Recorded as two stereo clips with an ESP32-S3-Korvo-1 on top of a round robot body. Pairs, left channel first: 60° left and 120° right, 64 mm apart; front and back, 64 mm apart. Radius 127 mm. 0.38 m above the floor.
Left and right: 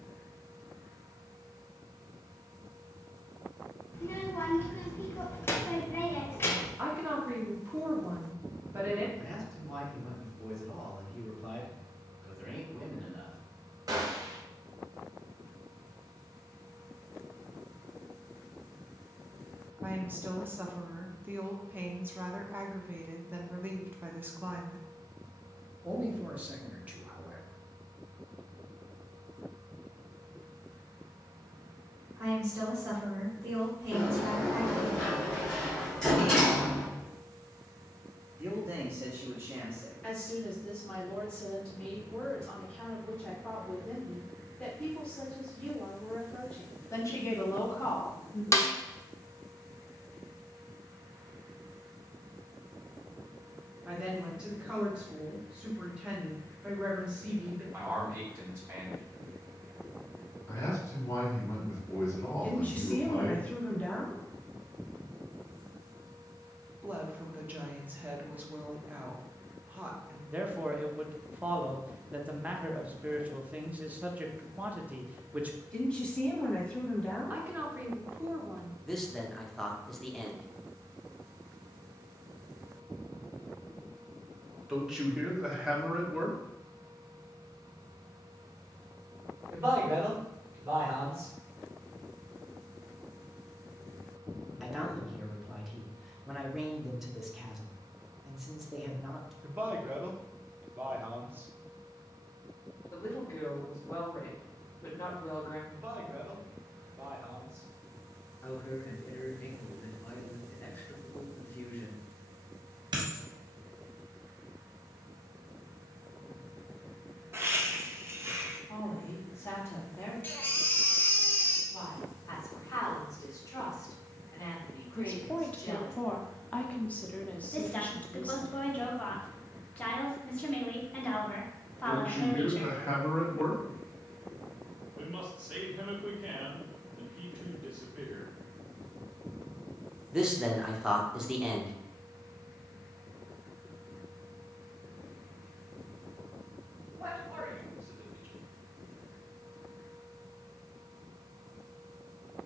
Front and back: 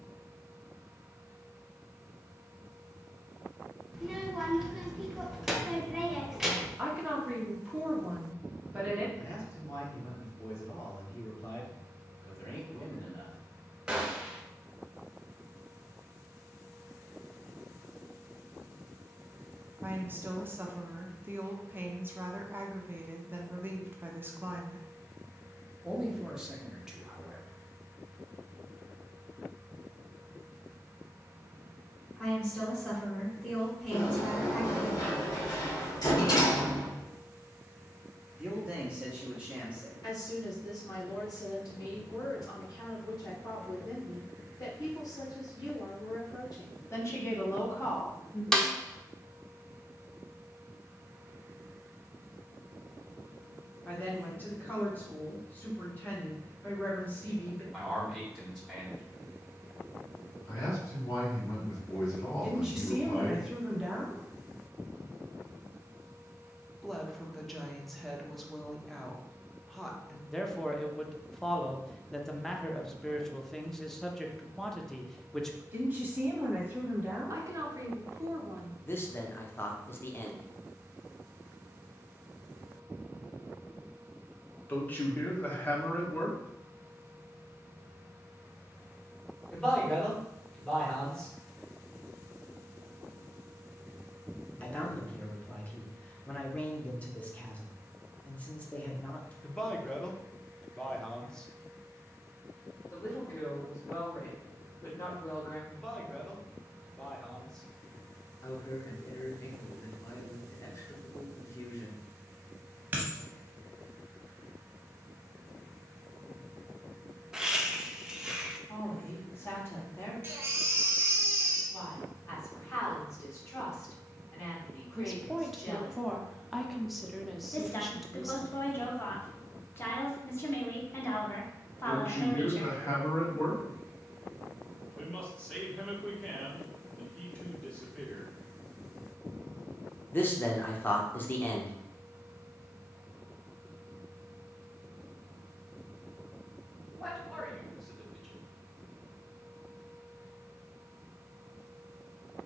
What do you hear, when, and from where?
3.9 s a child speaking: 100° left, 1.1 m
6.8 s a woman speaking: 125° right, 1.1 m
9.2 s a man speaking: 25° right, 1.9 m
13.9 s a gunshot: 105° right, 0.9 m
19.8 s a woman speaking: 150° right, 0.9 m
25.8 s a man speaking: 115° right, 1.2 m
32.2 s a woman speaking: 70° right, 2.0 m
33.9 s a sliding door: 20° right, 2 m
38.4 s a man speaking: 120° right, 1.2 m
40.0 s a woman speaking: 15° right, 2 m
46.9 s a woman speaking: 40° left, 1.4 m
48.5 s a snare drum: 80° left, 1.0 m
53.9 s a woman speaking: 50° right, 1.3 m
57.7 s a man speaking: 75° right, 2 m
60.5 s a man speaking: 25° left, 1.9 m
62.4 s a woman speaking: 105° left, 1.3 m
66.8 s a woman speaking: 85° right, 1.0 m
70.3 s a man speaking: 80° right, 0.8 m
75.7 s a woman speaking: 130° left, 1.3 m
77.3 s a woman speaking: 170° right, 1.1 m
78.8 s a man speaking: 25° right, 0.9 m
84.7 s a man speaking: 45° right, 1.4 m
89.5 s a man speaking: 75° right, 1.8 m
94.6 s a man speaking: 40° right, 1.2 m
99.4 s a man speaking: 75° right, 0.9 m
102.9 s a woman speaking: 25° left, 1.4 m
105.7 s a man speaking: 80° right, 1.3 m
108.4 s a man speaking: 15° left, 1.2 m
112.9 s a dropped coin: 115° right, 0.8 m
117.3 s laughter: 105° right, 0.9 m
118.7 s a woman speaking: 35° left, 1.5 m
120.2 s a baby crying: 125° left, 0.6 m
121.7 s a woman speaking: 40° left, 1.5 m
125.0 s a woman speaking: 95° left, 0.8 m
127.5 s a woman speaking: 5° left, 1.2 m
131.8 s a man speaking: 10° left, 1.6 m
134.9 s a man speaking: 65° right, 1.2 m
140.1 s a man speaking: 45° right, 1.1 m
147.0 s a man speaking: 90° right, 1.8 m